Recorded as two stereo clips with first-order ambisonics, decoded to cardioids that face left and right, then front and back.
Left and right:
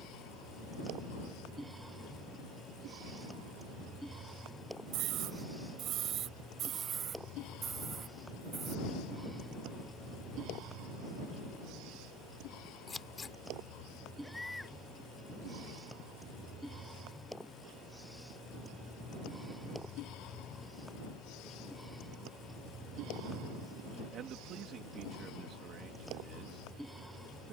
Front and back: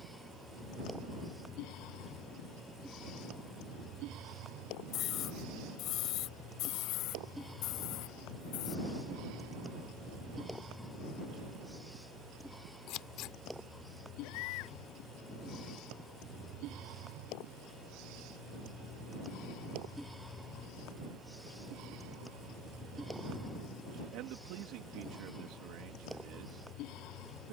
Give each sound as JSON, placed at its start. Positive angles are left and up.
{"t": 4.9, "sound": "a scream", "azimuth_deg": -50}
{"t": 12.9, "sound": "scissors", "azimuth_deg": 20}
{"t": 14.2, "sound": "a baby crying", "azimuth_deg": 10}
{"t": 24.1, "sound": "a man speaking", "azimuth_deg": -145}